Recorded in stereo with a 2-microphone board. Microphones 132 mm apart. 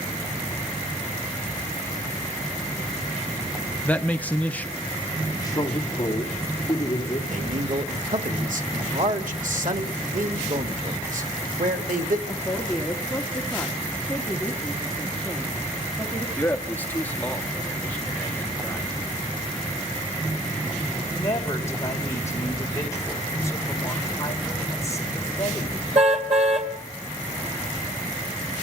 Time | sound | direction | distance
3.9 | a man speaking | 10° left (ahead or behind) | 0.6 m
5.4 | a man speaking | 30° left (ahead or behind) | 2.5 m
7.3 | a man speaking | 75° right (ahead or behind) | 1.6 m
12.3 | a woman speaking | 5° left (ahead or behind) | 2.0 m
16.4 | a man speaking | 15° left (ahead or behind) | 1.6 m
21.1 | a woman speaking | 20° left (ahead or behind) | 3.5 m
25.9 | a car horn | 60° right (ahead or behind) | 2.5 m